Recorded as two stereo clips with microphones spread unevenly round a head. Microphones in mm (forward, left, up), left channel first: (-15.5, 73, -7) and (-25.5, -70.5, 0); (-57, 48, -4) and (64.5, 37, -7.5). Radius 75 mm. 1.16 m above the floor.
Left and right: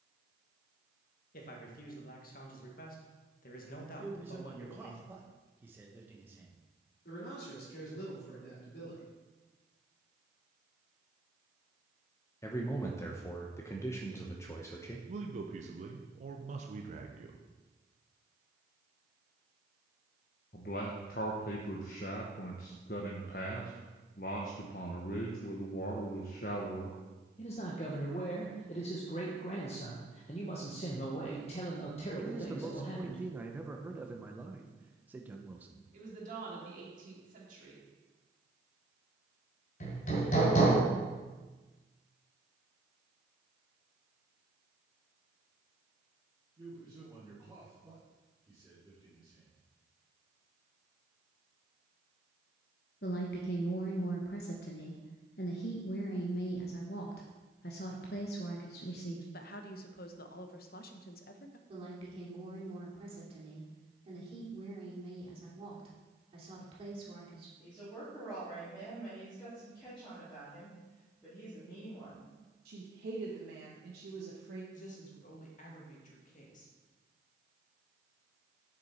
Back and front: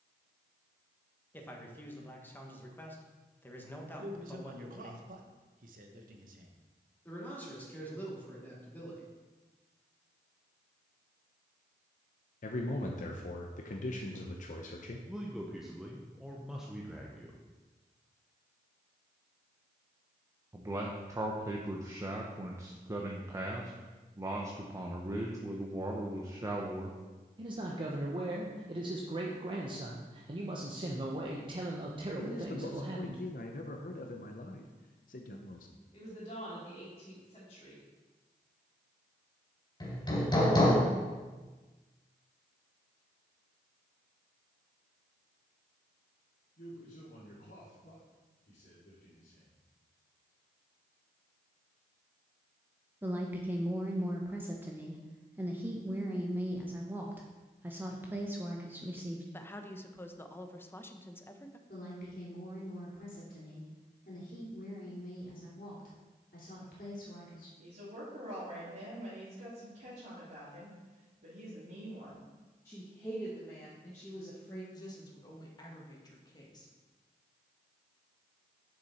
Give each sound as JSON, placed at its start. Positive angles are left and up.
{"t": 1.3, "sound": "a man speaking", "azimuth_deg": 100, "distance_m": 1.5}
{"t": 4.0, "sound": "a man speaking", "azimuth_deg": -15, "distance_m": 1.1}
{"t": 7.0, "sound": "a man speaking", "azimuth_deg": 100, "distance_m": 3.0}
{"t": 12.4, "sound": "a man speaking", "azimuth_deg": 155, "distance_m": 0.8}
{"t": 15.1, "sound": "a man speaking", "azimuth_deg": -90, "distance_m": 0.7}
{"t": 20.5, "sound": "a man speaking", "azimuth_deg": 60, "distance_m": 0.8}
{"t": 27.4, "sound": "a man speaking", "azimuth_deg": 40, "distance_m": 0.9}
{"t": 32.2, "sound": "a man speaking", "azimuth_deg": -175, "distance_m": 0.7}
{"t": 35.9, "sound": "a woman speaking", "azimuth_deg": -130, "distance_m": 2.5}
{"t": 39.8, "sound": "hammering", "azimuth_deg": 120, "distance_m": 3.0}
{"t": 46.6, "sound": "a man speaking", "azimuth_deg": -165, "distance_m": 2.5}
{"t": 53.0, "sound": "a woman speaking", "azimuth_deg": 70, "distance_m": 0.8}
{"t": 59.3, "sound": "a woman speaking", "azimuth_deg": 100, "distance_m": 0.8}
{"t": 61.7, "sound": "a woman speaking", "azimuth_deg": -145, "distance_m": 2.5}
{"t": 67.6, "sound": "a woman speaking", "azimuth_deg": 5, "distance_m": 3.0}
{"t": 72.7, "sound": "a woman speaking", "azimuth_deg": -110, "distance_m": 1.2}
{"t": 74.7, "sound": "a woman speaking", "azimuth_deg": 120, "distance_m": 1.9}